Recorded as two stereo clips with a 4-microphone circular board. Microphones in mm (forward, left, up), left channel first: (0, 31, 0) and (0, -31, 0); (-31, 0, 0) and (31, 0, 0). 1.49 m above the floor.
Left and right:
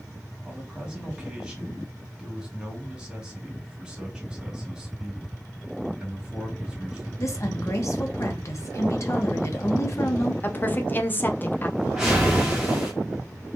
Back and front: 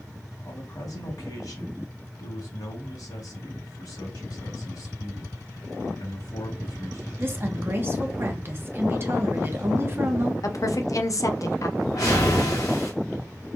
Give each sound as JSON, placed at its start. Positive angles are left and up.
{"t": 0.5, "sound": "a man speaking", "azimuth_deg": -170, "distance_m": 2.5}
{"t": 7.2, "sound": "a woman speaking", "azimuth_deg": 50, "distance_m": 1.1}
{"t": 10.4, "sound": "a woman speaking", "azimuth_deg": 150, "distance_m": 0.7}
{"t": 11.8, "sound": "a whoosh", "azimuth_deg": -170, "distance_m": 1.9}